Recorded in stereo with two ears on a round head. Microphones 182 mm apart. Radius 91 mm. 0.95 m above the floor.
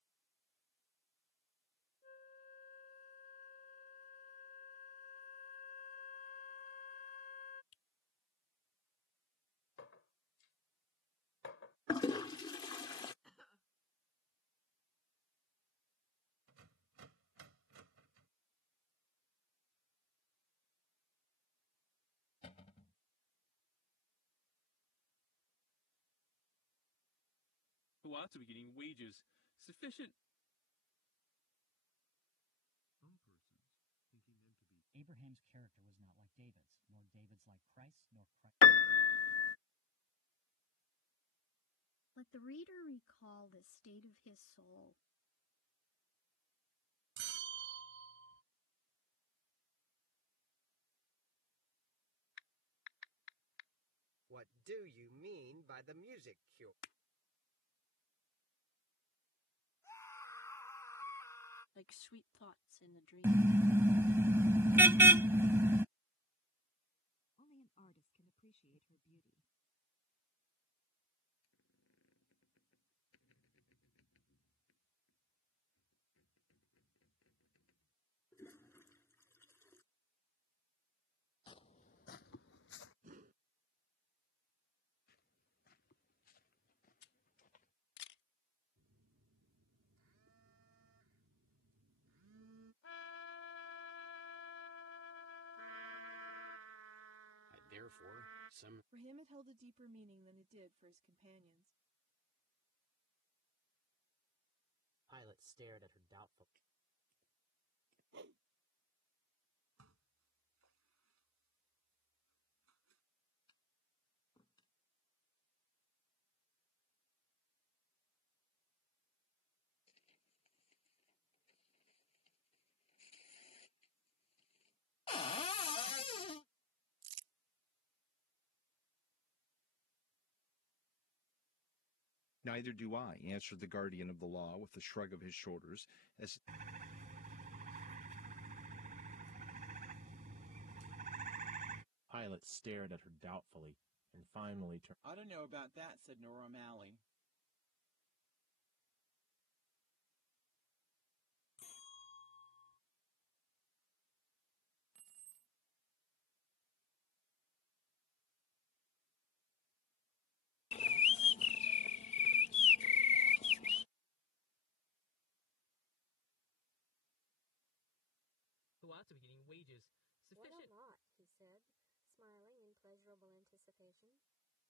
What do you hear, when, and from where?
2.0 s a flute: 40° left (ahead or behind)
7.7 s a finger snap: 60° left (ahead or behind)
9.8 s a clink: 60° left (ahead or behind)
11.9 s a toilet flushing: 20° left (ahead or behind)
13.2 s a cough: centre (ahead or behind)
16.5 s a rattle: 75° right (ahead or behind)
22.4 s a cupboard door: 30° left (ahead or behind)
28.0 s a man speaking: 60° left (ahead or behind)
33.0 s a man speaking: 80° left
34.9 s a man speaking: 35° right (ahead or behind)
38.6 s a piano: 75° left (ahead or behind)
42.2 s a woman speaking: 70° left (ahead or behind)
47.2 s a bell: 65° right (ahead or behind)
52.4 s typing on a keyboard: 55° left (ahead or behind)
54.3 s a man speaking: 55° right (ahead or behind)
56.8 s crushing: 55° left (ahead or behind)
59.8 s a scream: 15° left (ahead or behind)
61.8 s a woman speaking: 65° left (ahead or behind)
63.2 s a car horn: 10° right (ahead or behind)
67.4 s a woman speaking: 30° left (ahead or behind)
71.4 s a squeak: 75° left (ahead or behind)
78.3 s a toilet flushing: 10° left (ahead or behind)
81.5 s footsteps: 25° left (ahead or behind); by 82.9 s 65° left (ahead or behind)
83.0 s a whoosh: 40° right (ahead or behind)
85.1 s footsteps: 50° left (ahead or behind); by 87.7 s 40° left (ahead or behind)
87.0 s a camera shutter: 55° left (ahead or behind)
88.8 s a phone buzzing: 75° right (ahead or behind)
92.8 s a trumpet: 65° left (ahead or behind)
95.6 s a trumpet: 80° right
97.5 s a man speaking: 50° right (ahead or behind)
98.9 s a woman speaking: 30° right (ahead or behind)
105.1 s a man speaking: 20° right (ahead or behind)
106.5 s chopping: 45° right (ahead or behind)
108.1 s a whoosh: 60° right (ahead or behind)
109.8 s dishes clattering: 80° right
113.5 s tapping: 20° left (ahead or behind)
119.9 s tearing paper: 30° left (ahead or behind)
125.1 s a cupboard door: 25° left (ahead or behind)
127.0 s crumpling: 60° right (ahead or behind)
132.4 s a man speaking: 45° left (ahead or behind)
136.5 s a bird: 35° right (ahead or behind)
142.1 s a man speaking: 30° right (ahead or behind)
145.0 s a woman speaking: 30° right (ahead or behind)
151.6 s a bell: 35° left (ahead or behind)
154.9 s keys jangling: 35° right (ahead or behind)
160.7 s a bird: 30° left (ahead or behind)
168.8 s a man speaking: 70° left (ahead or behind)
170.3 s a woman speaking: 15° right (ahead or behind)